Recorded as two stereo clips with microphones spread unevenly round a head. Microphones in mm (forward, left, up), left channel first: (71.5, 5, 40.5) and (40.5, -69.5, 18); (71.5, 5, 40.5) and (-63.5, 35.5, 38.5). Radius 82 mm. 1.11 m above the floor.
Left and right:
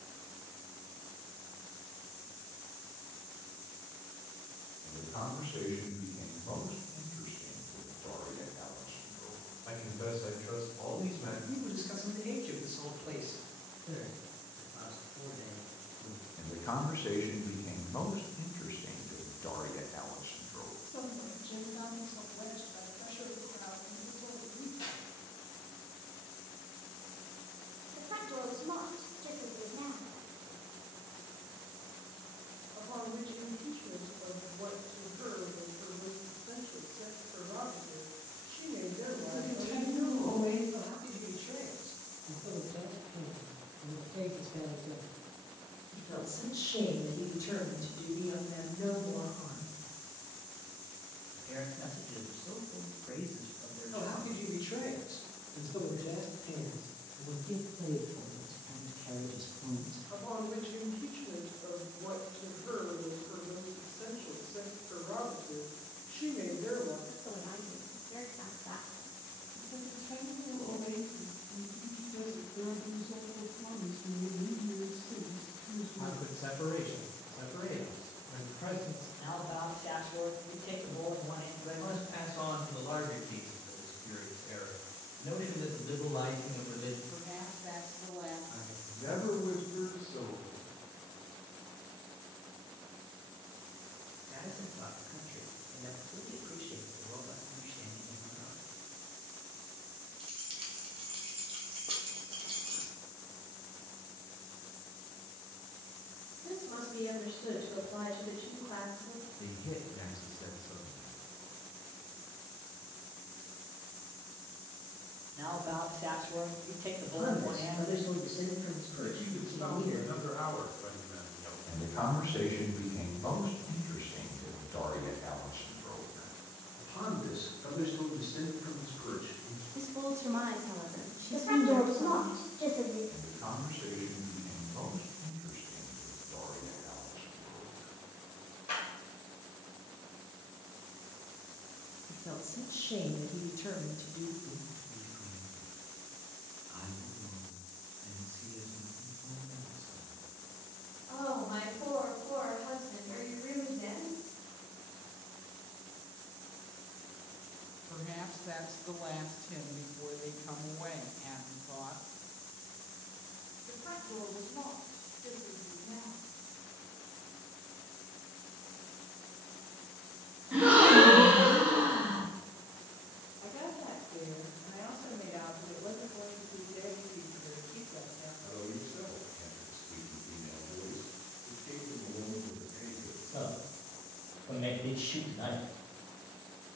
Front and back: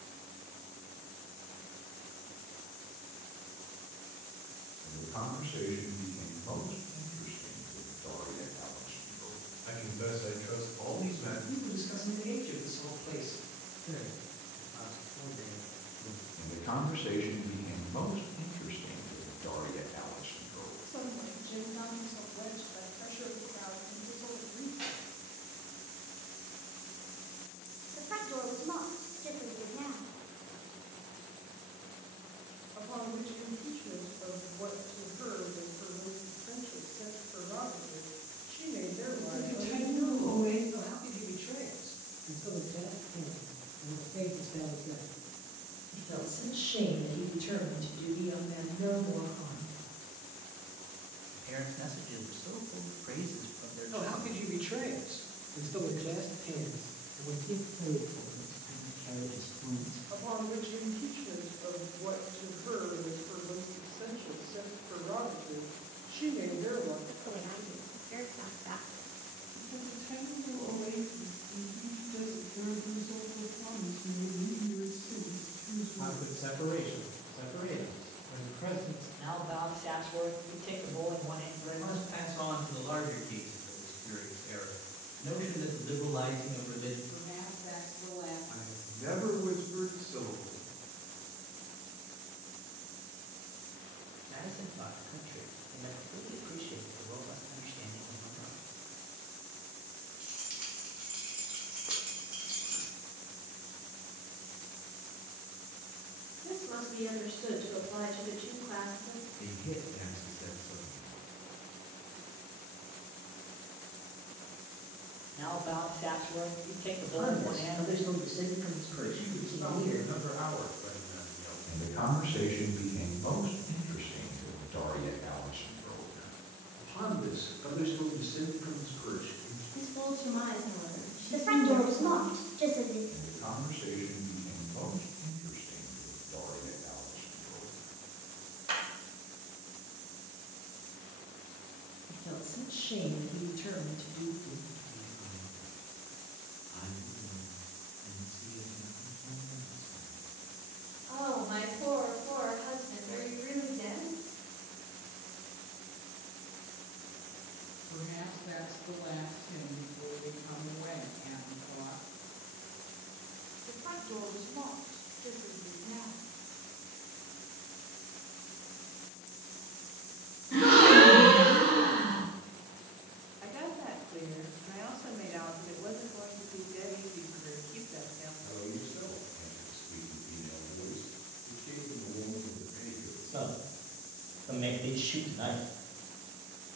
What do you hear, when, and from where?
4.8 s a man speaking: 45° left, 1.9 m
9.7 s a man speaking: 45° left, 1.7 m
11.4 s a man speaking: 40° right, 1.3 m
13.8 s a man speaking: 100° right, 1.6 m
16.4 s a man speaking: 5° left, 0.7 m
20.9 s a woman speaking: 50° left, 0.9 m
24.8 s keys jangling: 80° left, 1.3 m
28.0 s a woman speaking: 115° right, 0.6 m
32.8 s a woman speaking: 105° right, 0.9 m
39.1 s a woman speaking: 30° left, 1.8 m
40.7 s a man speaking: 100° right, 1.5 m
45.9 s a woman speaking: 15° left, 1.5 m
51.3 s a man speaking: 155° left, 0.5 m
53.9 s a man speaking: 90° left, 0.8 m
57.5 s a woman speaking: 85° right, 1.4 m
60.1 s a woman speaking: 165° left, 0.7 m
67.1 s a woman speaking: 130° left, 0.8 m
69.5 s a woman speaking: 55° left, 0.9 m
72.5 s a woman speaking: 65° left, 2.0 m
76.0 s a man speaking: 30° left, 0.7 m
79.2 s a man speaking: 80° left, 1.5 m
81.6 s a man speaking: 60° left, 1.8 m
87.1 s a woman speaking: 40° right, 0.9 m
88.5 s a man speaking: 75° left, 0.9 m
94.3 s a man speaking: 165° right, 0.6 m
100.2 s keys jangling: 110° right, 0.6 m
106.4 s a woman speaking: 80° left, 1.3 m
109.4 s a man speaking: 20° left, 0.7 m
115.3 s a man speaking: 90° right, 0.9 m
117.0 s a man speaking: 80° left, 0.8 m
119.0 s a man speaking: 20° left, 1.1 m
121.7 s a man speaking: 10° left, 1.6 m
126.8 s a man speaking: 60° left, 1.3 m
129.8 s a woman speaking: 55° right, 0.6 m
131.3 s a woman speaking: 120° left, 0.9 m
133.1 s a man speaking: 65° right, 1.8 m
138.7 s a clap: 110° left, 1.0 m
142.1 s a woman speaking: 5° left, 0.6 m
144.4 s a man speaking: 60° right, 0.9 m
151.1 s a woman speaking: 115° left, 1.1 m
157.9 s a woman speaking: 20° right, 0.7 m
163.7 s a woman speaking: 130° left, 0.7 m
170.5 s a gasp: 35° right, 0.7 m
173.4 s a woman speaking: 85° left, 1.0 m
178.4 s a man speaking: 5° left, 1.3 m
183.2 s a man speaking: 105° left, 1.2 m